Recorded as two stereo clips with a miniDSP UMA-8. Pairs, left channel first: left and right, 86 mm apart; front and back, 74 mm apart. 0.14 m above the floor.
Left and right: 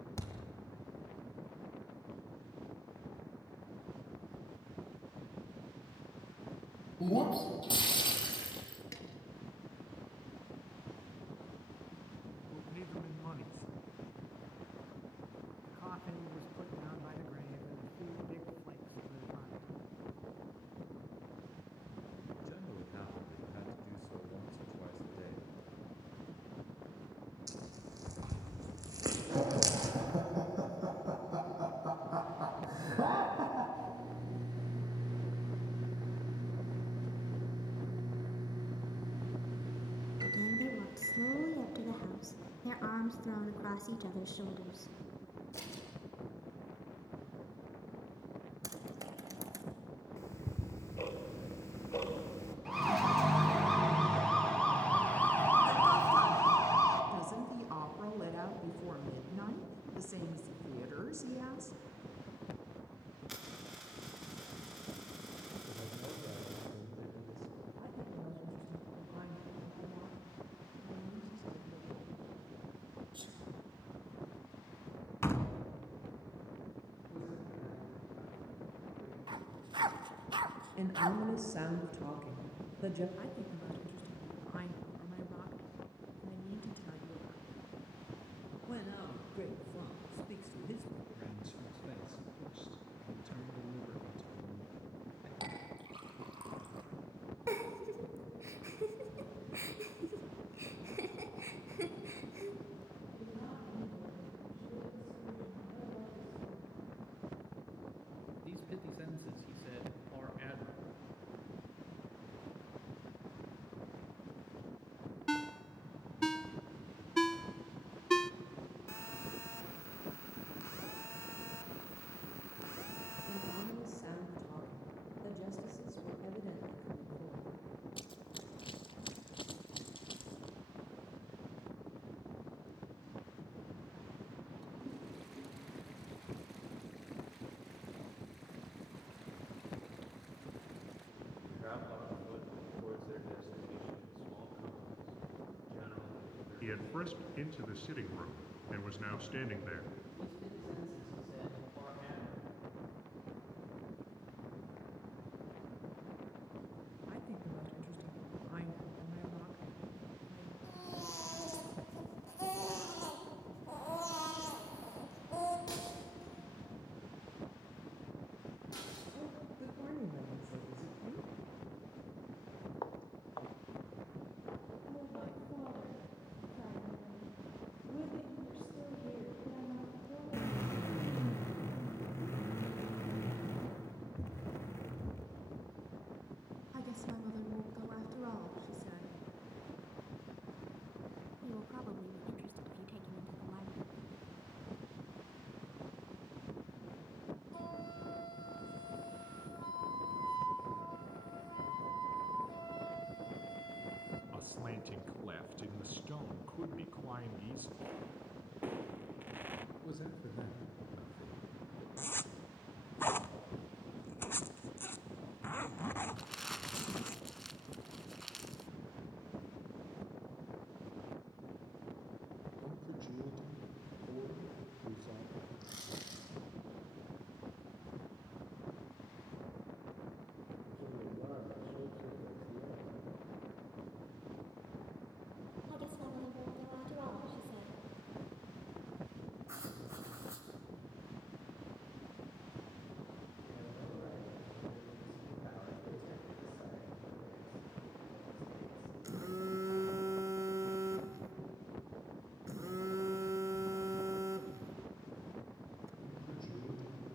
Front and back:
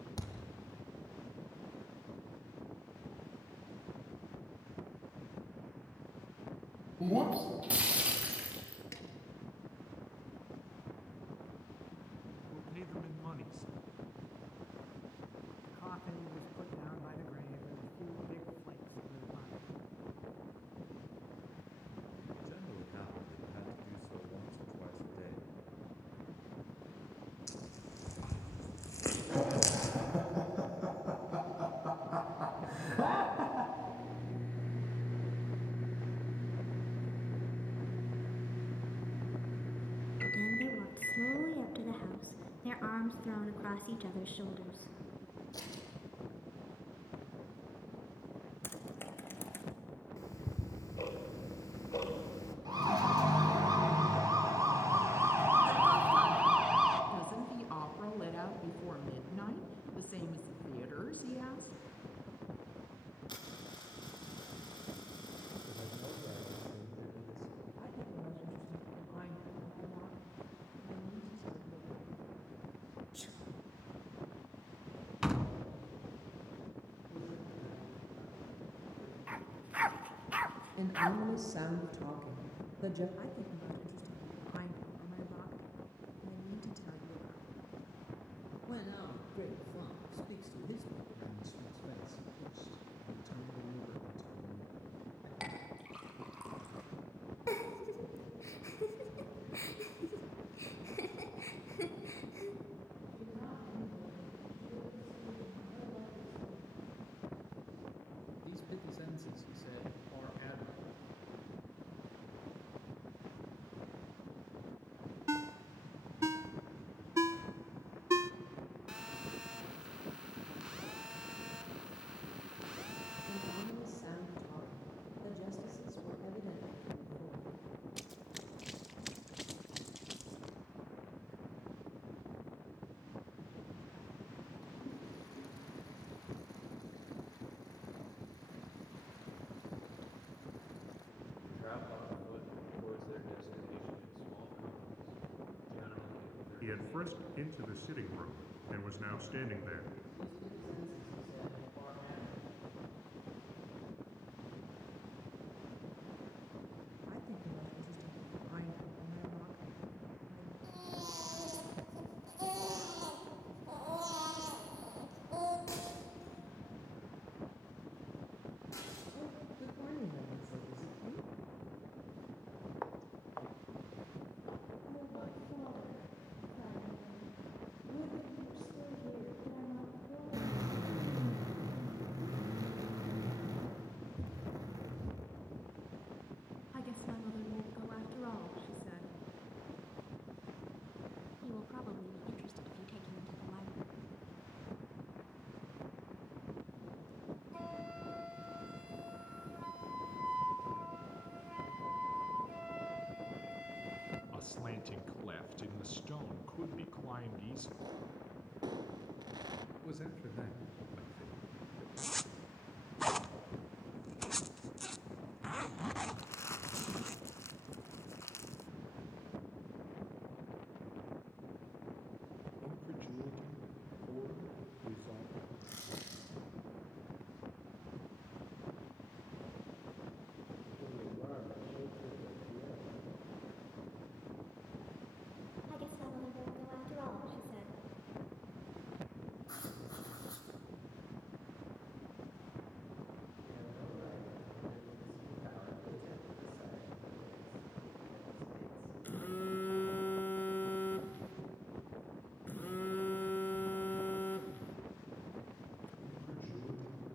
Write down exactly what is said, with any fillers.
Whoops. We'll pay them in monies. The coffin was put down by the grave and a few big flakes lit on it. It generally happened that you had to do so once or twice a day. Slowly up to the house, their arms thrown across each other's shoulders. Doesn't the opera let out before midnight, the same as the theaters, he asked? An ominous sound of talking. The Jeff, I think the most interesting people I know are my rock people, and I need to tell you about it. When our great father speaks to his friends in face, of course, he turned deliberately These pithy sentences, he said, are admirable. An ominous sound of talking. The justices were evidently coming forward. He had frisked into the sitting room and was now standing there. I think the most interesting people I know are my rock Good morning, mademoiselle. Is it you? I guess my mother won't go after all, she said. He will probably be interested if you take him into the library. A slanting cleft in the stone could be climbed easily. It was after that.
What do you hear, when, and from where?
0.2 s a thud: 35° left, 2 m
7.0 s breaking glass: 110° left, 3.5 m
8.9 s a snare drum: 45° left, 3 m
12.5 s a man speaking: 110° left, 1.4 m
15.7 s a man speaking: 35° right, 1.5 m
22.4 s a man speaking: 45° left, 2.5 m
27.5 s tearing paper: 45° right, 3 m
29.3 s laughter: 100° right, 2.5 m
33.8 s a microwave: 70° right, 2 m
40.4 s a woman speaking: 65° left, 1.9 m
45.5 s scissors: 35° left, 5.5 m
48.6 s typing on a keyboard: 55° right, 1.5 m
50.2 s ticking: 40° left, 2 m
52.6 s a siren: 175° right, 4 m; by 57.0 s 100° left, 2.5 m
57.1 s a woman speaking: 55° right, 2 m
63.3 s a dropped coin: 5° right, 4.5 m
65.7 s a man speaking: 135° right, 4 m
67.8 s a woman speaking: 50° right, 5 m
73.1 s a sneeze: 85° right, 4 m
75.2 s a door slam: 105° left, 1.3 m
77.0 s a man speaking: 25° left, 8 m
79.3 s a dog barking: 105° right, 0.8 m
80.8 s a woman speaking: 145° right, 2.5 m
83.2 s a woman speaking: 30° left, 2 m
88.7 s a man speaking: 35° left, 2.5 m
91.2 s a man speaking: 15° right, 1.7 m
95.4 s a clink: 100° right, 4 m
97.5 s a giggle: 40° right, 1.5 m
103.1 s a woman speaking: 110° left, 9.5 m
108.4 s a man speaking: 20° right, 3 m
115.3 s a ringtone: 175° left, 0.5 m
118.9 s a phone buzzing: 110° left, 1.3 m
123.3 s a woman speaking: 35° left, 3.5 m
128.0 s running footsteps: 95° left, 0.8 m
134.6 s a toilet flushing: 5° right, 1.8 m
141.4 s a man speaking: 15° right, 8 m
146.6 s a man speaking: 160° left, 1.8 m
150.2 s a man speaking: straight ahead, 8.5 m
157.1 s a woman speaking: 150° right, 2.5 m
160.6 s a baby crying: 145° left, 3.5 m
165.7 s breaking glass: 50° left, 9 m
169.1 s a woman speaking: 40° right, 2 m
172.8 s footsteps: 105° left, 0.9 m; by 175.9 s 15° left, 4 m
174.9 s a woman speaking: 15° left, 3.5 m
180.3 s a drill: 145° left, 2.5 m
186.7 s a woman speaking: 60° right, 2.5 m
191.4 s a woman speaking: 65° right, 1.3 m
197.5 s a flute: 105° left, 2 m
204.3 s a man speaking: 50° right, 1.2 m
207.8 s a pop: 155° right, 0.8 m
209.8 s a man speaking: 85° left, 2.5 m
212.0 s a zipper: 80° left, 0.5 m
216.2 s crumpling: 5° left, 0.5 m
222.6 s a man speaking: 115° right, 3.5 m
225.6 s crushing: 60° left, 9.5 m
230.7 s a man speaking: 75° right, 4.5 m
235.7 s a woman speaking: 105° right, 5 m
239.5 s writing: 30° right, 4.5 m
243.4 s a man speaking: 120° left, 9.5 m
249.0 s a phone buzzing: 55° right, 1.0 m
256.0 s a man speaking: 65° left, 7.5 m